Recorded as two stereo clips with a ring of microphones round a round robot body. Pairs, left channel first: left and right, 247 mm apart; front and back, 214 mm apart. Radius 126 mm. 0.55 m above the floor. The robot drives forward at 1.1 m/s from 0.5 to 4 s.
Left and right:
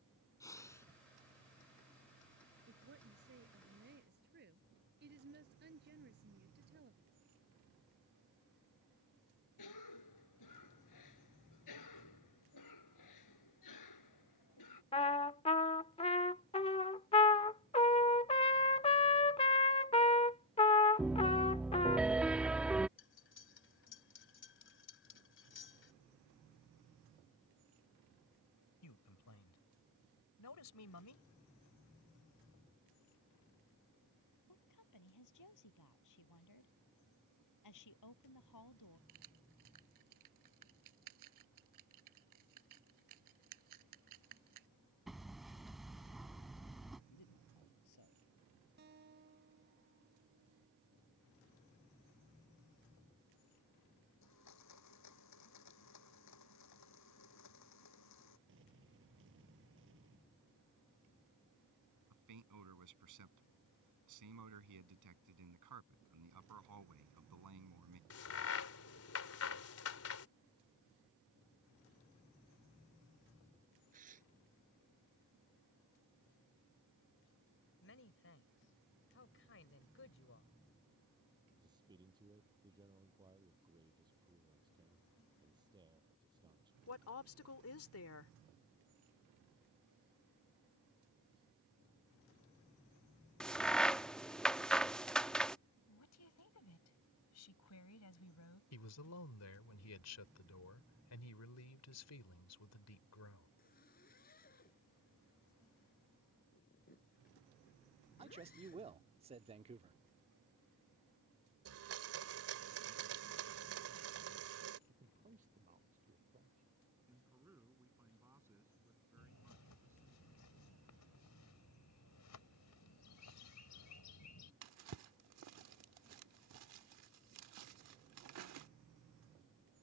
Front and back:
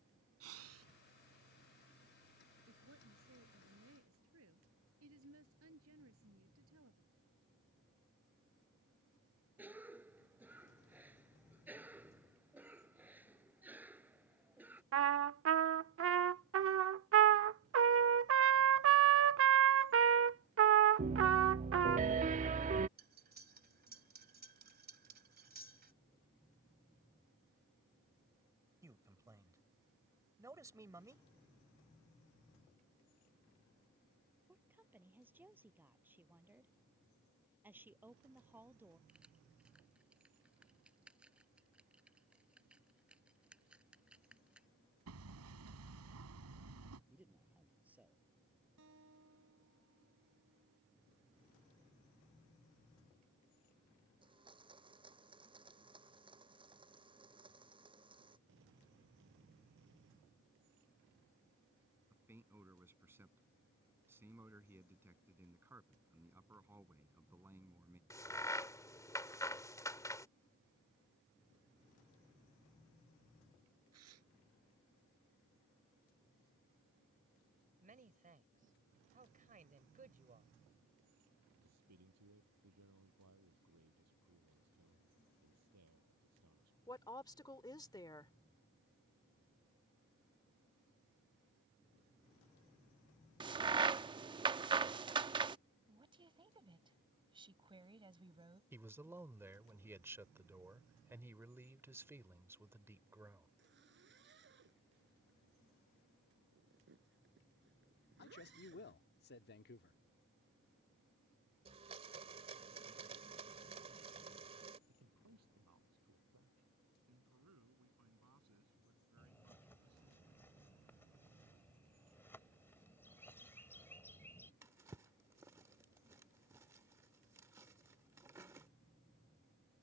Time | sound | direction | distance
0.4 | breathing | 170° left | ?
2.7 | a woman speaking | 135° right | ?
9.6 | a cough | 100° left | ?
14.9 | a trumpet | 160° left | ?
21.0 | a piano | 170° right | ?
23.0 | cutlery clinking | 135° left | ?
28.8 | a man speaking | 105° left | ?
34.5 | a woman speaking | 100° left | ?
39.1 | keys jangling | 95° right | ?
45.1 | hammering | straight behind | ?
47.1 | a man speaking | 95° left | ?
48.8 | a guitar | 140° right | ?
54.2 | a blender | 115° left | ?
58.5 | an explosion | 135° right | ?
62.1 | a man speaking | 100° right | ?
68.1 | a crack | 75° left | ?
73.9 | tearing paper | 150° right | ?
77.8 | a man speaking | 130° left | ?
81.6 | a man speaking | 165° right | ?
86.9 | a woman speaking | 70° left | ?
93.4 | a crack | 170° left | ?
95.9 | a woman speaking | 115° left | ?
98.7 | a man speaking | 100° left | ?
103.6 | a zipper | 145° left | ?
108.2 | a man speaking | 30° right | ?
111.7 | a blender | 115° right | ?
114.9 | a man speaking | 150° right | ?
117.1 | a man speaking | 170° right | ?
119.2 | a bird | 80° left | ?
124.6 | a drawer | 100° right | ?